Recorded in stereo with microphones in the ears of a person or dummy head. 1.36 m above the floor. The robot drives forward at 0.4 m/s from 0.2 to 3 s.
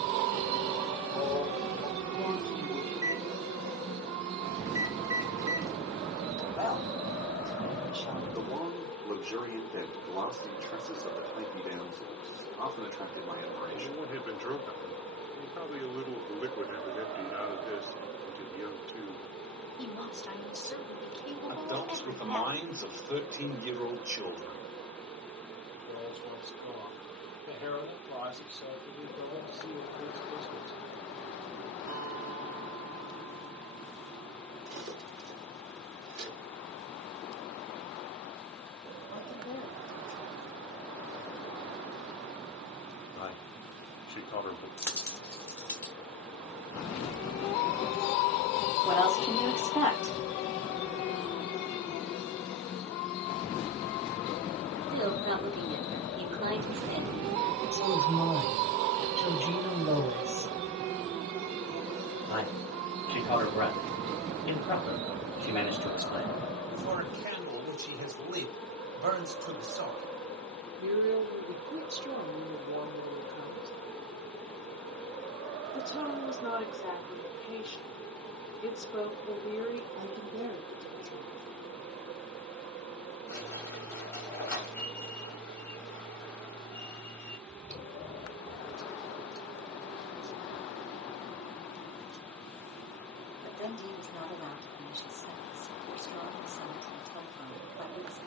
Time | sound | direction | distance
1.1 | a man speaking | 15° left (ahead or behind) | 1.8 m
2.9 | a microwave | 20° right (ahead or behind) | 0.8 m
6.5 | a woman speaking | 5° right (ahead or behind) | 3.5 m
8.3 | a man speaking | 20° right (ahead or behind) | 1.2 m
13.7 | a man speaking | 10° right (ahead or behind) | 1.1 m
19.8 | a woman speaking | centre (ahead or behind) | 1.6 m
21.5 | a man speaking | 15° right (ahead or behind) | 1.7 m
25.7 | a man speaking | 5° left (ahead or behind) | 2.5 m
31.9 | a guitar | 5° right (ahead or behind) | 3.5 m
34.7 | cutlery clinking | 65° right (ahead or behind) | 1.3 m
39.1 | a woman speaking | 25° left (ahead or behind) | 0.7 m
43.1 | a man speaking | 25° left (ahead or behind) | 0.7 m
44.8 | a dropped coin | 10° left (ahead or behind) | 0.8 m
48.9 | a woman speaking | 10° right (ahead or behind) | 1.2 m
54.9 | a woman speaking | 35° right (ahead or behind) | 1.5 m
57.7 | a woman speaking | centre (ahead or behind) | 4 m
62.3 | a man speaking | 10° left (ahead or behind) | 2 m
66.7 | a man speaking | 45° right (ahead or behind) | 1.8 m
70.8 | a woman speaking | 75° right (ahead or behind) | 1.5 m
75.7 | a woman speaking | 5° right (ahead or behind) | 0.9 m
80.0 | a woman speaking | 35° right (ahead or behind) | 0.6 m
83.3 | a squeak | 10° left (ahead or behind) | 1.2 m
87.5 | chewing | centre (ahead or behind) | 4 m
93.4 | a woman speaking | 10° left (ahead or behind) | 1.2 m